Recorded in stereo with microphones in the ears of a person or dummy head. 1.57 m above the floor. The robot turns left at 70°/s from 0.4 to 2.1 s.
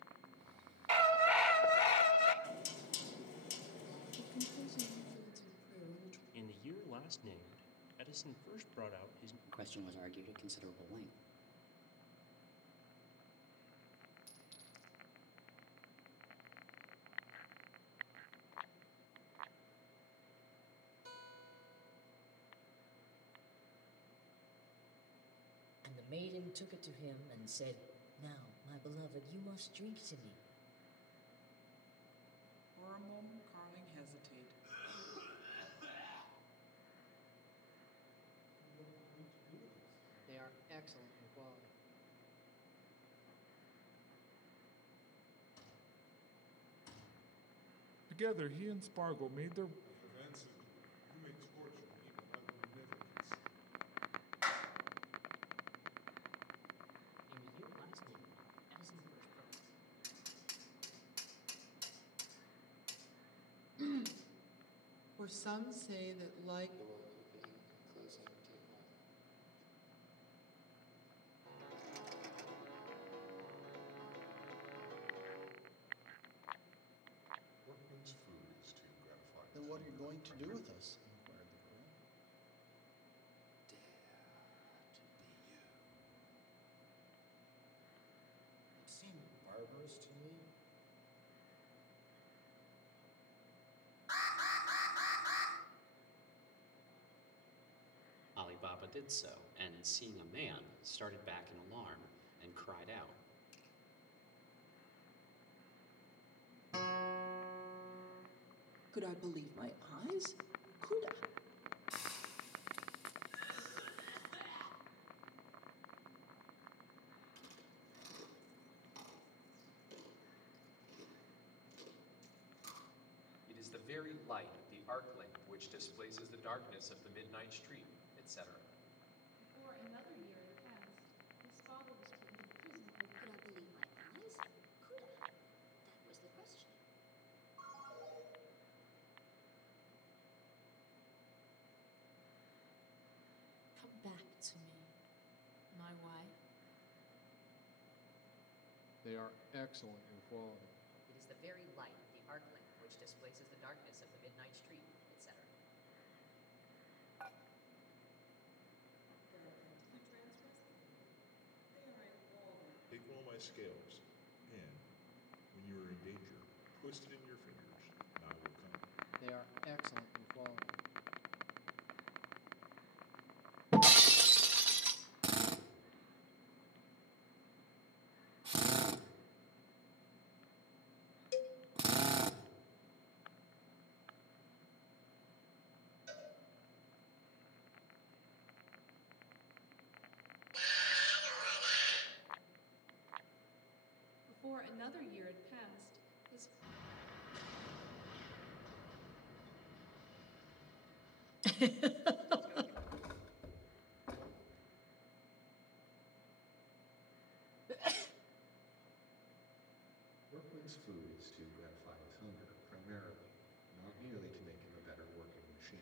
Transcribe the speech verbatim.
In the year last named, Edison first brought out his... The question was argued at considerable length. And the maiden took it to him and said, "Now, my beloved, you must drink to me." For a moment, Carling hesitated. They are excellent in quality. Together, he and Spargo made their... Advances, you may torture me by the magnificence. In the year last named, Edison first brought. For some say that like... The work will be closing to home. Workman's food is to gratify. Then what are you going to do with us? Inquired the girl. Dare to be you. It seemed barbarous to me. Ali Baba did so, and seeing a man, started back in alarm and cried out. Could I believe my eyes? Could I? It is the very light of the arc lamp which displaces the darkness of the midnight street, et cetera. Before another year had passed, his father was taken to prison. Could I believe my eyes? Could I? That was the question. Come back to me, my wife. They are excellent in quality. It is the very light of the arc lamp which displaces the darkness of the midnight street, et cetera. Take all my scales, and when you are in danger, twist it in your fingers, and I will come. They are excellent in quality. Before another year had passed, his... Workman's food is to gratify his hunger, primarily, not merely to make him a better working machine.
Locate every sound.
0.9 s a scream: 140° right, 1.9 m; by 2.3 s 135° left, 1.9 m
2.4 s knocking: 50° left (ahead or behind), 4 m
4.2 s a woman speaking: 60° left (ahead or behind), 3 m
6.3 s a man speaking: 45° left (ahead or behind), 0.7 m
9.5 s a man speaking: 40° right (ahead or behind), 1.0 m
14.3 s a clink: 40° right (ahead or behind), 8 m
21.1 s a guitar: 60° right (ahead or behind), 3 m
25.8 s a man speaking: 60° right (ahead or behind), 1.2 m
32.8 s a woman speaking: 75° right (ahead or behind), 2.5 m
34.6 s a cough: 35° right (ahead or behind), 5 m
38.6 s a man speaking: 55° left (ahead or behind), 4 m
40.3 s a man speaking: 10° right (ahead or behind), 1.0 m
45.6 s an alarm clock: 20° left (ahead or behind), 8 m
48.1 s a man speaking: 35° right (ahead or behind), 0.5 m
49.8 s a man speaking: 45° right (ahead or behind), 5.5 m
54.4 s a clap: 10° right (ahead or behind), 4 m
57.3 s a man speaking: 55° right (ahead or behind), 4.5 m
59.5 s tapping: 30° right (ahead or behind), 2.5 m
63.8 s throat clearing: 50° right (ahead or behind), 1.4 m
65.2 s a woman speaking: 70° right (ahead or behind), 1.5 m
66.8 s a microwave: 80° right, 8 m
71.5 s a piano: 75° right (ahead or behind), 1.9 m
77.6 s a man speaking: 80° right, 3 m
79.5 s a man speaking: 40° right (ahead or behind), 1.0 m
83.7 s whispering: 70° right (ahead or behind), 3.5 m
88.8 s a man speaking: 50° right (ahead or behind), 2.5 m
94.1 s an alarm: 20° right (ahead or behind), 7 m
98.4 s a man speaking: 45° right (ahead or behind), 1.5 m
103.5 s a finger snap: 40° left (ahead or behind), 5.5 m
106.7 s a guitar: 20° right (ahead or behind), 5.5 m
108.9 s a woman speaking: 25° right (ahead or behind), 0.9 m
111.9 s a hiss: centre (ahead or behind), 4 m
113.3 s a cough: 80° right, 6.5 m
117.3 s chewing: 75° right (ahead or behind), 5.5 m
123.5 s a man speaking: 10° left (ahead or behind), 3 m
129.4 s a woman speaking: 85° right, 4.5 m
133.2 s a woman speaking: 70° right (ahead or behind), 4 m
137.6 s a ringtone: 30° right (ahead or behind), 8.5 m
143.8 s a woman speaking: 70° right (ahead or behind), 1.2 m
149.0 s a man speaking: 25° left (ahead or behind), 0.5 m
151.1 s a man speaking: 15° right (ahead or behind), 2.5 m
157.2 s dishes clattering: 10° right (ahead or behind), 1.1 m
159.3 s a woman speaking: 50° left (ahead or behind), 8 m
162.9 s a man speaking: 45° left (ahead or behind), 1.5 m
169.2 s a man speaking: 45° left (ahead or behind), 0.5 m
173.7 s breaking glass: 15° right (ahead or behind), 0.7 m
175.2 s a drill: 30° right (ahead or behind), 0.5 m
181.3 s a cowbell: 60° left (ahead or behind), 0.6 m
186.1 s a cowbell: 65° right (ahead or behind), 6.5 m
190.5 s a shout: 85° right, 5.5 m
194.3 s a woman speaking: 60° right (ahead or behind), 3 m
196.6 s an explosion: 5° right (ahead or behind), 6.5 m
201.4 s a giggle: 10° right (ahead or behind), 0.7 m
202.8 s a thud: 15° left (ahead or behind), 2.5 m
207.7 s a sneeze: 15° right (ahead or behind), 0.5 m
210.3 s a man speaking: 85° right, 4.5 m